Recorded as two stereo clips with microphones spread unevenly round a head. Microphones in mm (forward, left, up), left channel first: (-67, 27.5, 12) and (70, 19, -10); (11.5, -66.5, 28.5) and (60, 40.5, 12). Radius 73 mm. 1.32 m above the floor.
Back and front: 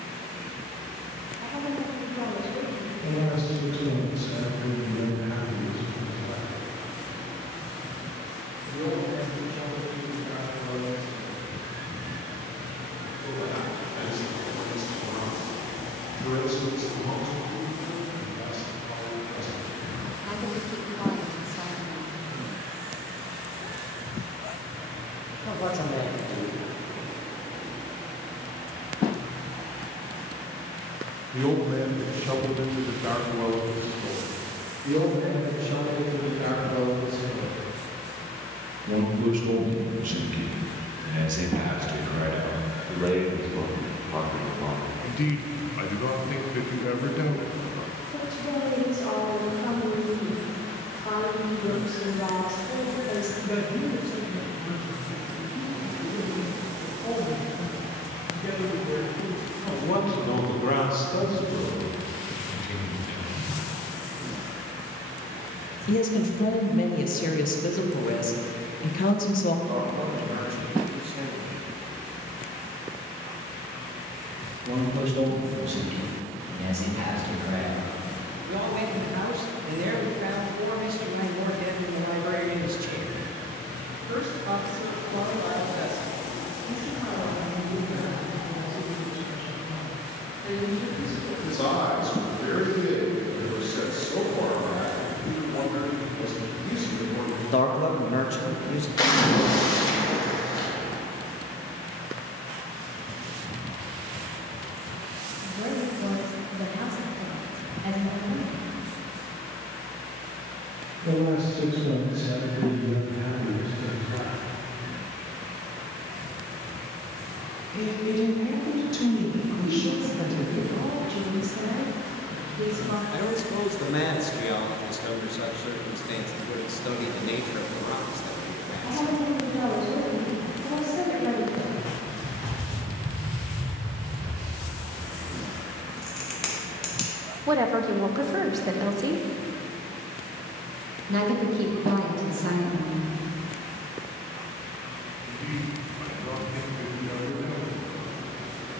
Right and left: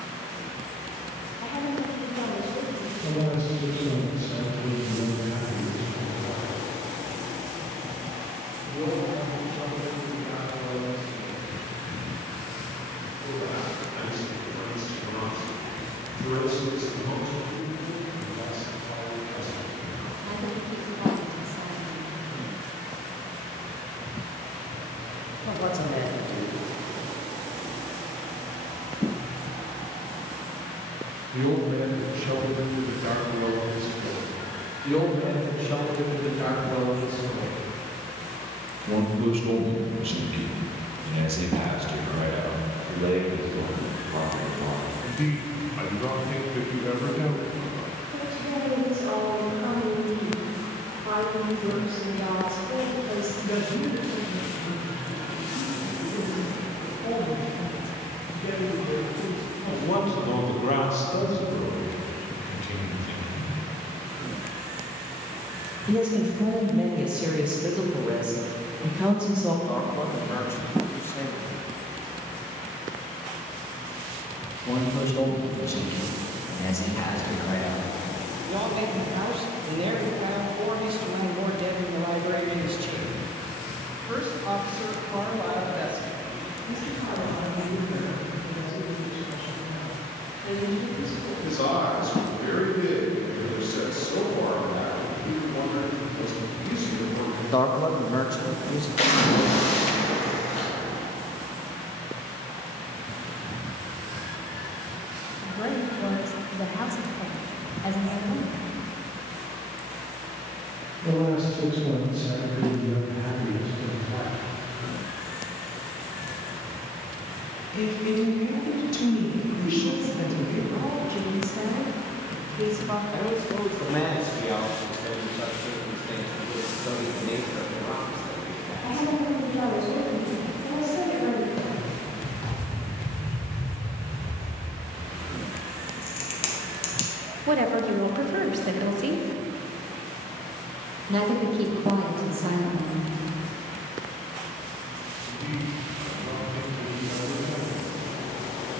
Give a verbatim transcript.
The old man had sheltered into the dark well of his soul. The old man had sheltered into the dark well of his soul. One foolish old woman, said the king, and as they passed, he cried out, laying his book properly upon it. Indeed, I do not think that you ever doubt it. But today it is all probably me, finding books and bags full of places that you have sent me. Getting their food. Of what though the grass does grow? Continued the king. He has confirmed many a serious physical risk and counts himself our one merchant. One pushed old man, said the king, and as he passed, he cried out. We all went in the house, and there we found poor Mister Langmore dead in the library in his chair. First Officer Carlyle Best. Mister Carlyle made the appearance with the residue of special care, and entered his court. His eyes were very big, and they were set so far back that Peter wondered if it wasn't easier for him. Darkwood, the merchant, used to. Great was the house of Paul, as it accompanied. The last six months have been the unhappiest of his life. If it had happened to me, we should have spent a year. Oh, Jane said. His father. I don't suppose the mad geologist under such circumstances would have studied the nature of the rocks that we have passed. I have a hundred dollars waiting for me, but I'll send it right away. Whatever you will prefer, said Elsie. Neither could keep quiet and silent long. Indeed, I do not think that you ever doubted.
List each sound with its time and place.
1.4 s a woman speaking: 70° right, 0.7 m; by 2.9 s 145° right, 1.0 m
3.0 s a man speaking: 170° left, 1.8 m
8.7 s a man speaking: 45° right, 2.5 m
13.2 s a man speaking: 155° right, 2.5 m
20.2 s a woman speaking: 80° left, 0.9 m
25.4 s a man speaking: 120° right, 0.7 m
31.3 s a man speaking: 75° left, 0.8 m
34.8 s a man speaking: 35° right, 2 m
38.9 s a man speaking: 25° left, 1.1 m
42.9 s a man speaking: 80° left, 0.9 m
45.0 s a man speaking: 160° left, 0.7 m
48.1 s a woman speaking: 120° left, 2.5 m
53.4 s a man speaking: 115° right, 1.3 m
59.7 s a man speaking: 150° right, 0.9 m
65.9 s a woman speaking: 150° left, 0.7 m
69.7 s a man speaking: 45° right, 0.9 m
74.7 s a man speaking: 45° right, 1.2 m
78.5 s a man speaking: 20° left, 0.8 m
84.1 s a woman speaking: 15° right, 1.0 m
86.7 s a woman speaking: 110° right, 1.9 m
91.4 s a man speaking: 120° right, 1.4 m
97.5 s a man speaking: 165° right, 0.5 m
99.0 s a splash: 130° right, 0.8 m
105.4 s a woman speaking: 50° right, 0.7 m
111.0 s a man speaking: 15° right, 1.4 m
117.7 s a woman speaking: 115° right, 1.1 m
119.6 s a woman speaking: 5° right, 1.3 m
123.1 s a man speaking: 165° left, 0.7 m
128.8 s a woman speaking: 85° right, 1.6 m
131.6 s running footsteps: 25° right, 2.5 m; by 134.6 s 105° right, 2.5 m
136.0 s a crack: 105° right, 0.7 m
137.5 s a woman speaking: 60° left, 0.6 m
141.1 s a woman speaking: 25° left, 1.1 m
145.3 s a man speaking: 95° left, 1.9 m